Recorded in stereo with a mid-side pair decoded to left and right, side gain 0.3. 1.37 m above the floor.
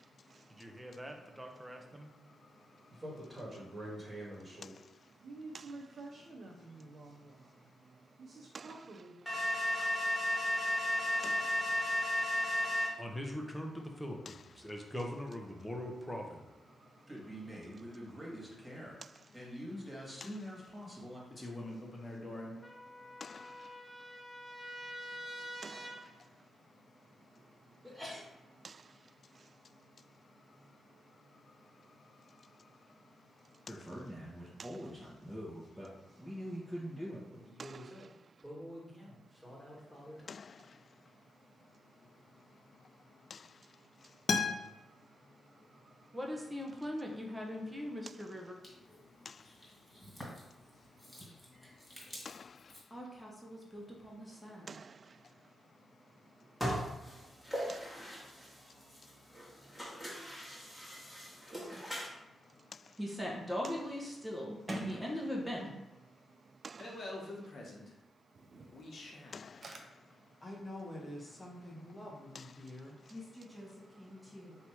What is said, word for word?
Did you hear that? The doctor asked them. He felt the touch of Greg's hand on his shoulder. You need some refreshment after you long walk. This is property. On his return to the Philippines as governor of the Moro province, should be made with the greatest care and used as soon as possible after two women open their door. Ferdinand was always on the move, but we knew he couldn't do it. What was it? Bobo again sought out Father Thomas. What is the employment you had in view, Mister River? Our castle was built upon the sand. He sat doggedly still at the end of a bend. Farewell for the present. We shall. I know it is something lovely here. Mister Joseph came too.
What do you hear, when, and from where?
0.5 s a man speaking: 20° right, 0.8 m
2.9 s a man speaking: 35° right, 1.5 m
5.2 s a woman speaking: 60° right, 0.7 m
9.2 s an alarm: 10° right, 1.8 m
13.0 s a man speaking: 5° left, 0.9 m
17.1 s a man speaking: 20° right, 1.8 m
21.3 s a man speaking: 25° left, 1.2 m
22.6 s a trumpet: 5° right, 0.9 m
27.8 s a sneeze: 5° left, 2 m
33.7 s a man speaking: 10° right, 1.1 m
37.3 s a man speaking: 5° right, 1.8 m
44.3 s a guitar: 55° left, 0.6 m
46.1 s a woman speaking: 15° right, 0.9 m
48.6 s crushing: 5° right, 2 m
52.9 s a woman speaking: 5° right, 1.5 m
56.6 s dishes clattering: straight ahead, 1.5 m
63.0 s a woman speaking: 15° right, 1.1 m
64.7 s a sliding door: 40° right, 0.8 m
66.8 s a man speaking: 60° left, 1.2 m
68.3 s a camera shutter: 60° right, 0.6 m
70.4 s a woman speaking: 30° left, 1.4 m
73.1 s a woman speaking: 5° right, 2 m